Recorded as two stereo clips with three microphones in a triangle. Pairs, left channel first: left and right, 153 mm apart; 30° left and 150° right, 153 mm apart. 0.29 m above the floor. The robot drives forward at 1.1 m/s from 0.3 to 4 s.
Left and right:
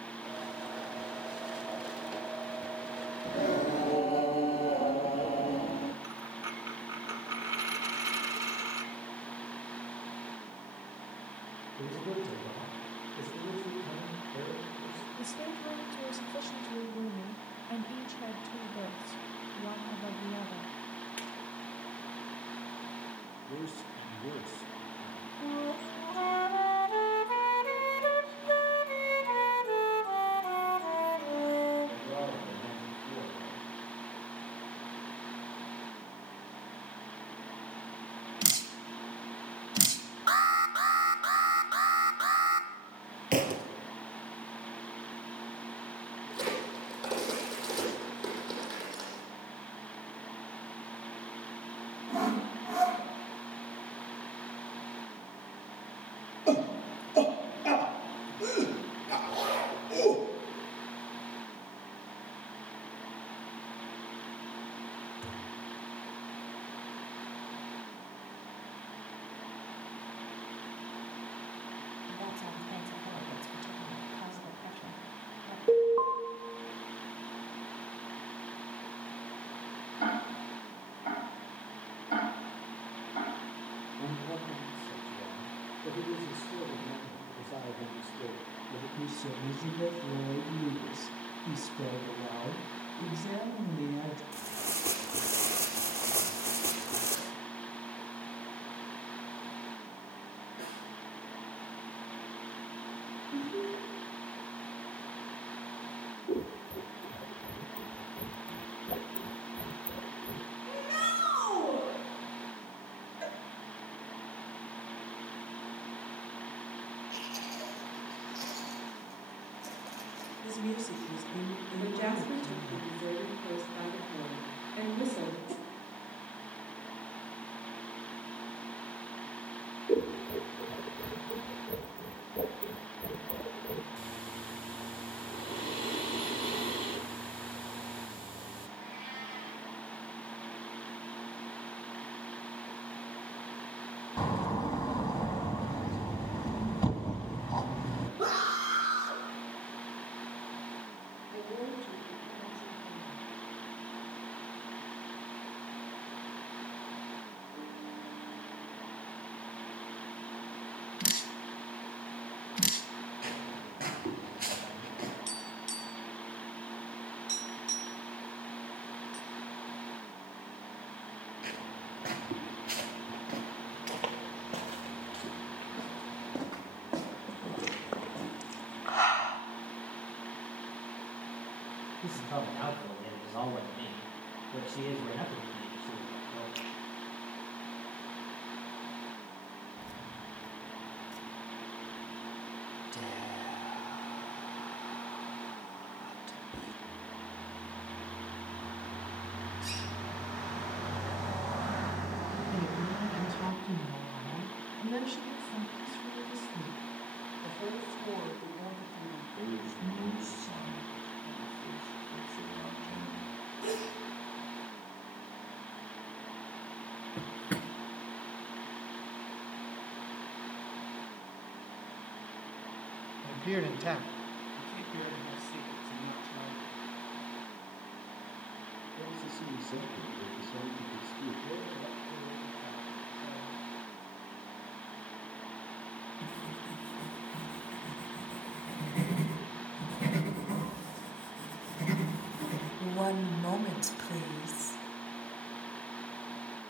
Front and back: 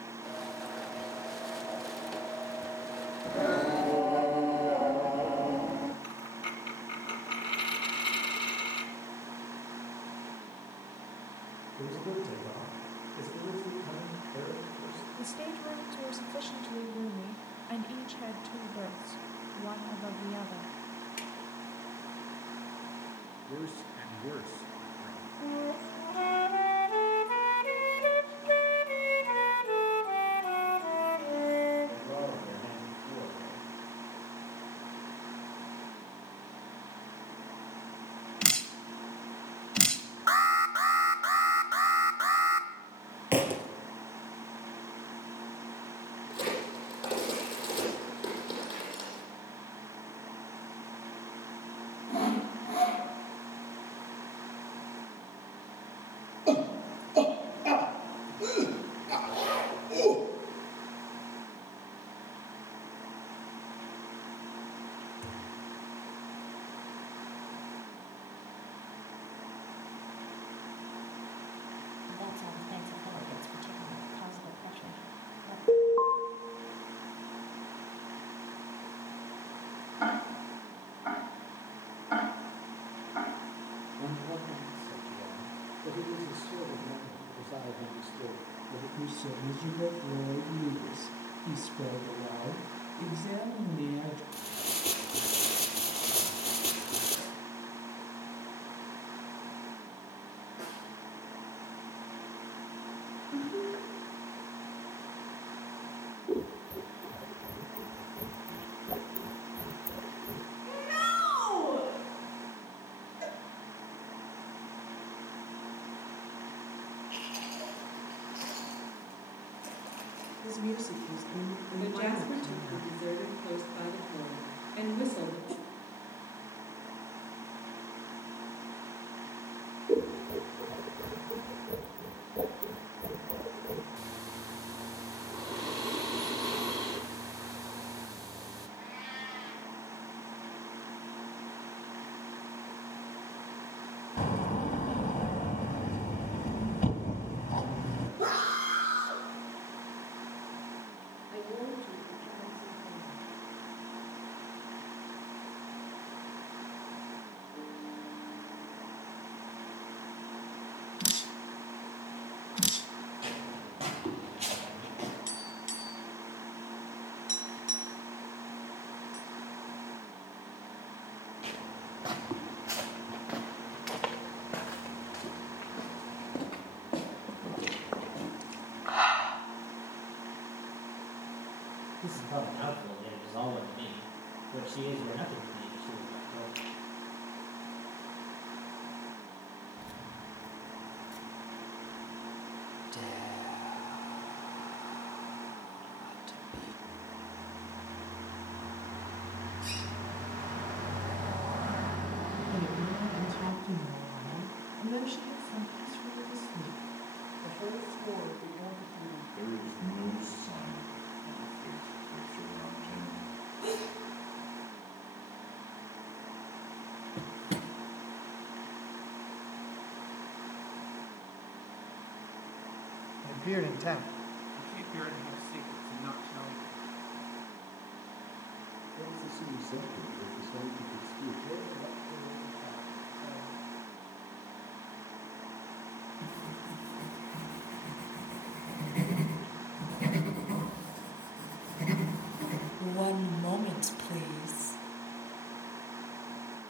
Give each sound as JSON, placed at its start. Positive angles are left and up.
{"t": 3.2, "sound": "singing", "azimuth_deg": 95, "distance_m": 0.8}
{"t": 6.0, "sound": "a dropped coin", "azimuth_deg": -25, "distance_m": 1.5}
{"t": 11.8, "sound": "a man speaking", "azimuth_deg": -55, "distance_m": 9.5}
{"t": 15.2, "sound": "a woman speaking", "azimuth_deg": 115, "distance_m": 0.9}
{"t": 21.2, "sound": "a squeak", "azimuth_deg": 10, "distance_m": 1.5}
{"t": 23.5, "sound": "a man speaking", "azimuth_deg": 135, "distance_m": 3.5}
{"t": 25.4, "sound": "a flute", "azimuth_deg": 45, "distance_m": 0.7}
{"t": 31.9, "sound": "a man speaking", "azimuth_deg": -40, "distance_m": 9.0}
{"t": 38.4, "sound": "dripping", "azimuth_deg": -50, "distance_m": 1.1}
{"t": 40.3, "sound": "an alarm", "azimuth_deg": -100, "distance_m": 1.3}
{"t": 43.3, "sound": "a thud", "azimuth_deg": -75, "distance_m": 1.8}
{"t": 46.3, "sound": "a crack", "azimuth_deg": -25, "distance_m": 7.5}
{"t": 52.1, "sound": "sawing", "azimuth_deg": -20, "distance_m": 3.5}
{"t": 56.5, "sound": "a shout", "azimuth_deg": 165, "distance_m": 5.5}
{"t": 59.2, "sound": "a zipper", "azimuth_deg": -30, "distance_m": 10.0}
{"t": 65.2, "sound": "a thud", "azimuth_deg": -5, "distance_m": 2.5}
{"t": 72.1, "sound": "a woman speaking", "azimuth_deg": -120, "distance_m": 1.9}
{"t": 75.7, "sound": "an alarm", "azimuth_deg": -30, "distance_m": 2.5}
{"t": 80.0, "sound": "ticking", "azimuth_deg": -70, "distance_m": 8.0}
{"t": 84.0, "sound": "a man speaking", "azimuth_deg": 170, "distance_m": 6.0}
{"t": 89.0, "sound": "a woman speaking", "azimuth_deg": -150, "distance_m": 2.5}
{"t": 94.3, "sound": "tearing paper", "azimuth_deg": -15, "distance_m": 3.5}
{"t": 100.6, "sound": "a snare drum", "azimuth_deg": -80, "distance_m": 6.0}
{"t": 103.3, "sound": "laughter", "azimuth_deg": -95, "distance_m": 2.0}
{"t": 106.3, "sound": "scissors", "azimuth_deg": 120, "distance_m": 0.7}
{"t": 110.7, "sound": "a shout", "azimuth_deg": -50, "distance_m": 3.0}
{"t": 113.2, "sound": "a cowbell", "azimuth_deg": -170, "distance_m": 3.0}
{"t": 117.1, "sound": "chewing", "azimuth_deg": -160, "distance_m": 5.5}
{"t": 120.4, "sound": "a woman speaking", "azimuth_deg": 110, "distance_m": 1.6}
{"t": 121.8, "sound": "a woman speaking", "azimuth_deg": -30, "distance_m": 5.0}
{"t": 125.5, "sound": "a whoosh", "azimuth_deg": -115, "distance_m": 1.5}
{"t": 129.9, "sound": "scissors", "azimuth_deg": 150, "distance_m": 1.3}
{"t": 134.0, "sound": "breathing", "azimuth_deg": 145, "distance_m": 2.5}
{"t": 138.8, "sound": "a cat meowing", "azimuth_deg": -60, "distance_m": 6.5}
{"t": 144.2, "sound": "a door slam", "azimuth_deg": 25, "distance_m": 1.7}
{"t": 148.2, "sound": "a scream", "azimuth_deg": -150, "distance_m": 4.0}
{"t": 151.3, "sound": "a woman speaking", "azimuth_deg": -75, "distance_m": 5.0}
{"t": 157.5, "sound": "a piano", "azimuth_deg": -40, "distance_m": 8.5}
{"t": 161.0, "sound": "dripping", "azimuth_deg": 80, "distance_m": 0.7}
{"t": 163.2, "sound": "footsteps", "azimuth_deg": -95, "distance_m": 4.5}
{"t": 165.3, "sound": "tapping", "azimuth_deg": -125, "distance_m": 4.0}
{"t": 171.4, "sound": "footsteps", "azimuth_deg": -100, "distance_m": 2.5}
{"t": 177.3, "sound": "a pop", "azimuth_deg": 140, "distance_m": 1.7}
{"t": 182.0, "sound": "a man speaking", "azimuth_deg": 170, "distance_m": 2.0}
{"t": 186.6, "sound": "a finger snap", "azimuth_deg": -140, "distance_m": 5.5}
{"t": 189.8, "sound": "keys jangling", "azimuth_deg": -60, "distance_m": 2.5}
{"t": 192.9, "sound": "whispering", "azimuth_deg": 40, "distance_m": 1.7}
{"t": 196.9, "sound": "a bird", "azimuth_deg": 180, "distance_m": 3.5}
{"t": 202.5, "sound": "a woman speaking", "azimuth_deg": -175, "distance_m": 2.5}
{"t": 207.4, "sound": "a woman speaking", "azimuth_deg": -140, "distance_m": 1.7}
{"t": 209.4, "sound": "a man speaking", "azimuth_deg": -50, "distance_m": 5.0}
{"t": 213.6, "sound": "a sneeze", "azimuth_deg": -105, "distance_m": 4.0}
{"t": 217.2, "sound": "a drawer", "azimuth_deg": 170, "distance_m": 1.5}
{"t": 223.2, "sound": "a man speaking", "azimuth_deg": -10, "distance_m": 1.1}
{"t": 224.6, "sound": "a woman speaking", "azimuth_deg": -70, "distance_m": 3.0}
{"t": 229.0, "sound": "a man speaking", "azimuth_deg": -105, "distance_m": 4.5}
{"t": 231.4, "sound": "a man speaking", "azimuth_deg": -110, "distance_m": 5.0}
{"t": 236.2, "sound": "writing", "azimuth_deg": -165, "distance_m": 5.5}
{"t": 242.8, "sound": "a woman speaking", "azimuth_deg": 30, "distance_m": 1.7}